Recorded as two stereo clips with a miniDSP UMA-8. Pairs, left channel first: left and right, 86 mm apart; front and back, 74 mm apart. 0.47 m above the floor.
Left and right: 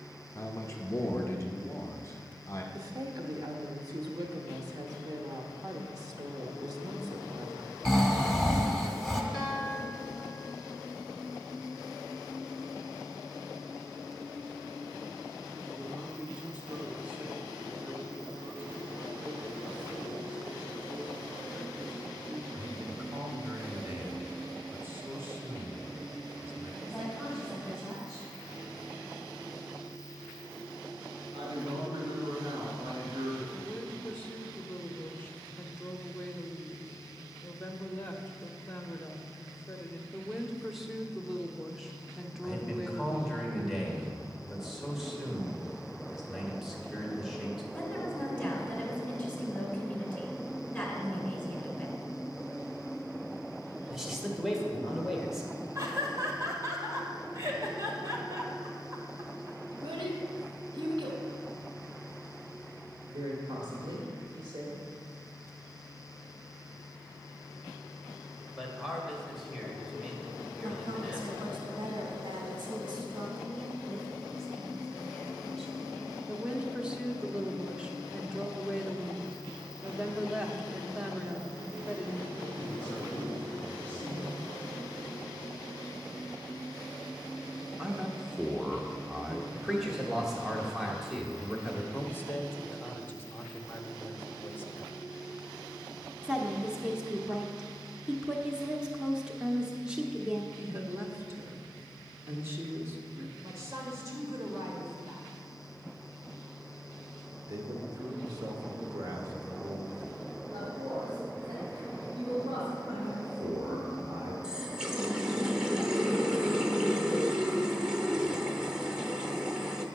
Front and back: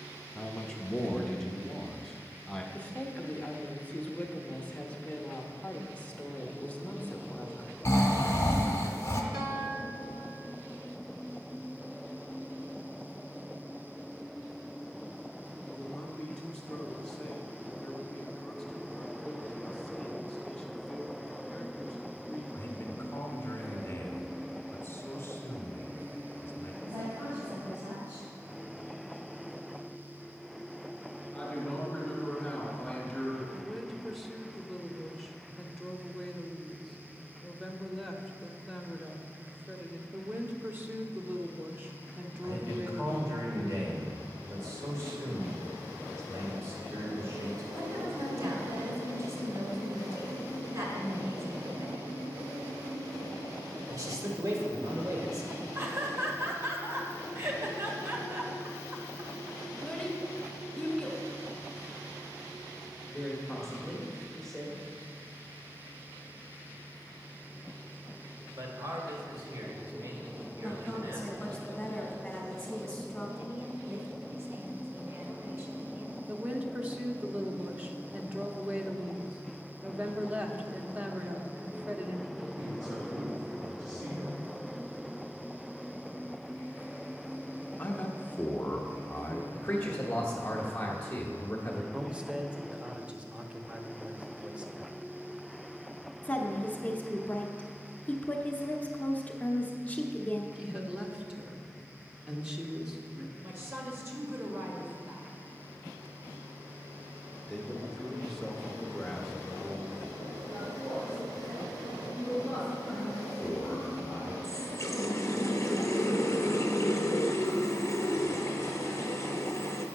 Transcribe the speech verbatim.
How much more did you want? I... The fate of the others whose wickedness has been a part of the story was not so pursued the little bush and drove away. It had calm during the day, but so soon as Lane secured the shades. I thought it was no doubt that it was an interesting little community. That and amazing way. She slipped away from him on the way to this. Where did you go? Very possibly, he said. But our business here is to make I promise to push the letter of that as he was stroking and lifting his hand in the animation. The wind pursued the little bush and drove away the winds. November left and clambered up and fretted in the I'm at four or five. Preachers had lost the art of fire too, and recovered homesteads and cottages occupied with their voice. Suddenly his face grew bright. He put his lips close to Irma's cheek again. He had left her, and she was... My son is too good a rider for that. David threw himself on the grass and rolled. You will love her.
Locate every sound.
0.3 s a man speaking: 80° left, 0.9 m
2.7 s a woman speaking: 60° right, 1.0 m
7.8 s snoring: 5° left, 1.3 m
9.3 s a guitar: straight behind, 1.8 m
15.7 s a man speaking: 65° right, 0.7 m
22.5 s a man speaking: 40° right, 1.2 m
26.8 s a woman speaking: 175° left, 3 m
31.3 s a man speaking: 85° right, 2.5 m
33.5 s a woman speaking: 95° left, 0.7 m
40.1 s a woman speaking: 175° right, 0.8 m
42.4 s a man speaking: 175° right, 1.9 m
47.7 s a woman speaking: 160° left, 2.5 m
53.9 s a man speaking: 175° right, 1.4 m
55.8 s laughter: 130° right, 1.7 m
59.7 s a child speaking: 85° right, 2 m
63.1 s a woman speaking: 85° right, 1.5 m
68.6 s a man speaking: 175° right, 1.9 m
70.6 s a woman speaking: 80° right, 2.5 m
73.4 s a woman speaking: 175° left, 1.5 m
76.3 s a woman speaking: 155° right, 0.7 m
82.6 s a man speaking: 145° right, 3 m
87.8 s a man speaking: 20° right, 0.7 m
89.5 s a man speaking: 10° right, 1.2 m
91.9 s a man speaking: 125° left, 0.7 m
96.2 s a woman speaking: 25° right, 0.8 m
100.5 s a woman speaking: 115° right, 1.1 m
103.4 s a woman speaking: 130° right, 1.9 m
107.4 s a man speaking: 85° right, 0.9 m
110.5 s a woman speaking: 120° right, 3 m
112.9 s a man speaking: 80° right, 1.3 m
114.4 s a running tap: 10° right, 0.9 m